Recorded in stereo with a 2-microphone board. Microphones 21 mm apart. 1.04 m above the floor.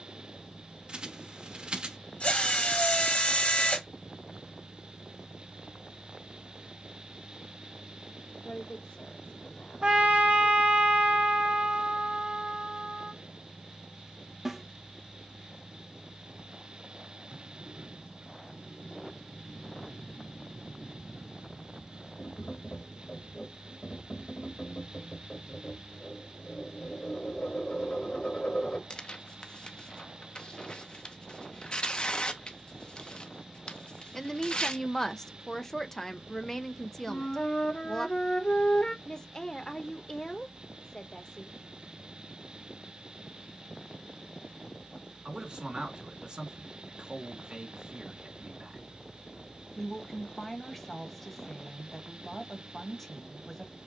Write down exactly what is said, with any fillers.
Very good service. In the meantime, you must, for a short time, remain in concealment. What? Miss Eyre, are you ill? Said Bessie. I would have swum out to it, but something, a cold, vague fear kept me back. We will confine ourselves to saying that the love of Fantine was a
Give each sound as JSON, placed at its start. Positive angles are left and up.
{"t": 0.9, "sound": "a bird", "side_deg": -45, "distance_m": 0.8}
{"t": 2.2, "sound": "a drill", "side_deg": 85, "distance_m": 2.5}
{"t": 8.4, "sound": "a woman speaking", "side_deg": 80, "distance_m": 2.5}
{"t": 9.8, "sound": "a trumpet", "side_deg": -50, "distance_m": 2.0}
{"t": 14.4, "sound": "a snare drum", "side_deg": -10, "distance_m": 0.5}
{"t": 17.3, "sound": "a sliding door", "side_deg": -65, "distance_m": 2.0}
{"t": 22.2, "sound": "tapping", "side_deg": 55, "distance_m": 1.7}
{"t": 28.9, "sound": "tearing paper", "side_deg": 50, "distance_m": 0.7}
{"t": 34.1, "sound": "a woman speaking", "side_deg": 20, "distance_m": 0.6}
{"t": 37.1, "sound": "a flute", "side_deg": 50, "distance_m": 1.0}
{"t": 39.0, "sound": "a woman speaking", "side_deg": 35, "distance_m": 0.9}
{"t": 45.2, "sound": "a man speaking", "side_deg": -40, "distance_m": 2.5}
{"t": 49.8, "sound": "a woman speaking", "side_deg": 15, "distance_m": 1.3}